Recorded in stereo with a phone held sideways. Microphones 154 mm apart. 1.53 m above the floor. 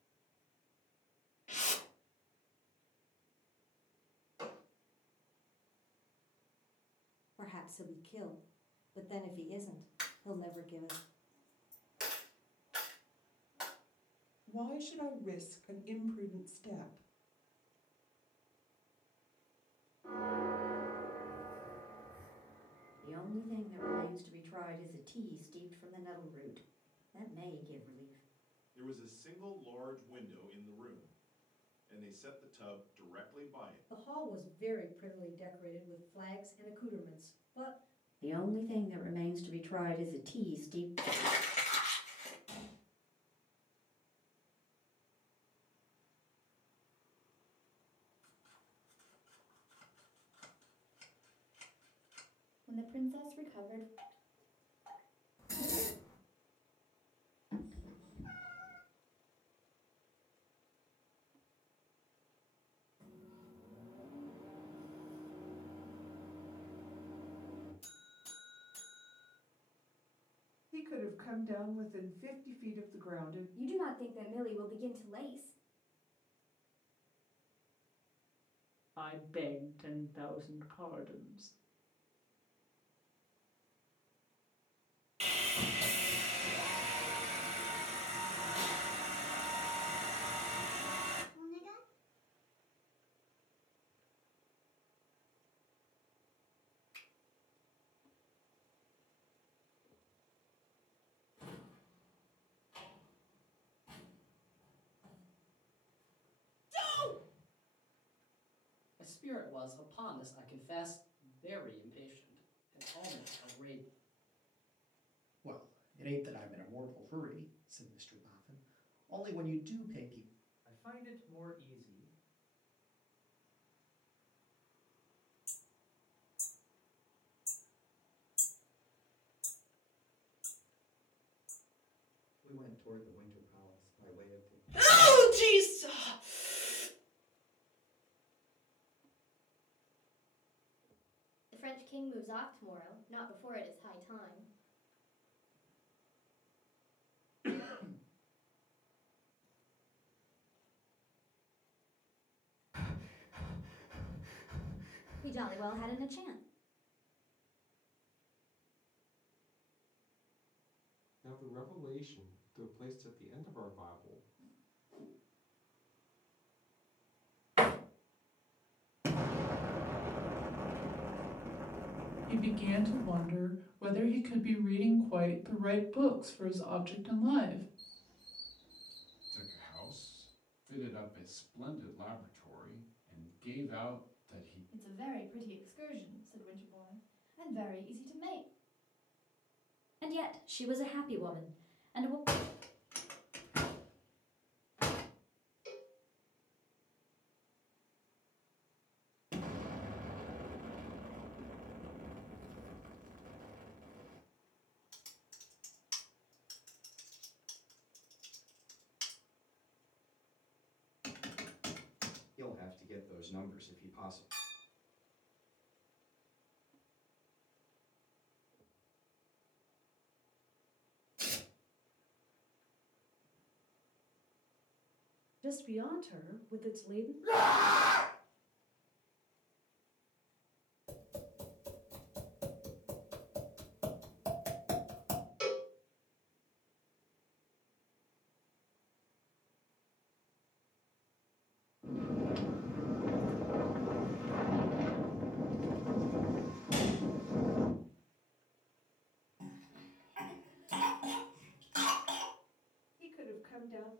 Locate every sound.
1.5 s a whoosh: 55° left (ahead or behind), 0.5 m
4.4 s a gunshot: 25° right (ahead or behind), 0.9 m
7.4 s a woman speaking: 40° left (ahead or behind), 0.5 m
10.0 s a dropped coin: 5° right (ahead or behind), 1.5 m
14.5 s a woman speaking: 85° left, 0.8 m
20.0 s a bell: 10° left (ahead or behind), 1.6 m
23.0 s a woman speaking: 30° right (ahead or behind), 1.1 m
28.8 s a man speaking: 5° right (ahead or behind), 1.2 m
33.9 s a woman speaking: 80° left, 1.2 m
38.2 s a woman speaking: 70° left (ahead or behind), 1.7 m
41.0 s crumpling: 55° left (ahead or behind), 1.1 m
42.5 s a gunshot: 50° left (ahead or behind), 0.7 m
48.2 s scissors: 50° left (ahead or behind), 2 m
52.7 s a woman speaking: 50° right (ahead or behind), 0.7 m
54.0 s dripping: 10° right (ahead or behind), 1.6 m
55.4 s a zipper: 20° left (ahead or behind), 0.5 m
57.5 s a cat meowing: 35° left (ahead or behind), 0.9 m
63.0 s a microwave: 25° right (ahead or behind), 1.3 m
67.8 s a buzzer: 40° left (ahead or behind), 1.3 m
70.7 s a woman speaking: 20° right (ahead or behind), 1.1 m
73.6 s a woman speaking: 5° right (ahead or behind), 0.7 m
79.0 s a woman speaking: 5° right (ahead or behind), 0.7 m
85.2 s sawing: 45° right (ahead or behind), 0.7 m
91.3 s a woman speaking: 85° left, 1.4 m
96.9 s a finger snap: 35° left (ahead or behind), 2 m
101.4 s a drawer: 5° left (ahead or behind), 2.0 m
106.7 s a shout: 50° left (ahead or behind), 1.5 m
109.0 s a man speaking: 60° left (ahead or behind), 1.3 m
112.8 s a camera shutter: 55° left (ahead or behind), 1.4 m
115.4 s a man speaking: 65° right (ahead or behind), 0.8 m
120.7 s a man speaking: 15° left (ahead or behind), 1.5 m
125.5 s hammering: 50° left (ahead or behind), 0.8 m
132.4 s a man speaking: 80° left, 1.5 m
134.7 s a shout: 45° left (ahead or behind), 1.2 m
141.5 s a woman speaking: 60° left (ahead or behind), 0.7 m
147.4 s a cough: 15° right (ahead or behind), 1.0 m
152.7 s breathing: 25° right (ahead or behind), 1.4 m
155.2 s a woman speaking: 20° left (ahead or behind), 0.6 m
161.2 s a man speaking: 10° left (ahead or behind), 1.7 m
164.4 s a whoosh: centre (ahead or behind), 1.7 m
167.6 s a door slam: 45° right (ahead or behind), 1.5 m
169.0 s an explosion: 15° right (ahead or behind), 0.5 m
172.3 s a woman speaking: centre (ahead or behind), 1.4 m
177.8 s a squeak: 45° left (ahead or behind), 1.7 m
179.3 s a man speaking: 35° left (ahead or behind), 2.0 m
184.7 s a woman speaking: 35° left (ahead or behind), 1.9 m
190.0 s a woman speaking: 45° right (ahead or behind), 0.5 m
192.3 s a door slam: 15° left (ahead or behind), 0.5 m
195.7 s a cowbell: 65° left (ahead or behind), 1.7 m
199.3 s an explosion: 70° right (ahead or behind), 0.5 m
204.9 s typing on a keyboard: 5° left (ahead or behind), 1.1 m
211.0 s typing on a keyboard: 10° left (ahead or behind), 0.9 m
212.4 s a man speaking: 25° left (ahead or behind), 1.6 m
214.3 s a clink: 30° right (ahead or behind), 1.6 m
221.2 s tearing paper: 85° right, 0.6 m
225.4 s a woman speaking: 75° right (ahead or behind), 0.6 m
227.2 s a scream: 25° left (ahead or behind), 0.7 m
230.9 s tapping: 20° right (ahead or behind), 1.1 m
235.4 s a cowbell: 5° right (ahead or behind), 1.8 m
241.8 s snoring: 5° right (ahead or behind), 0.9 m
246.7 s a gunshot: 60° left (ahead or behind), 0.6 m
249.4 s a cough: 65° right (ahead or behind), 0.7 m
253.0 s a woman speaking: 70° left (ahead or behind), 1.6 m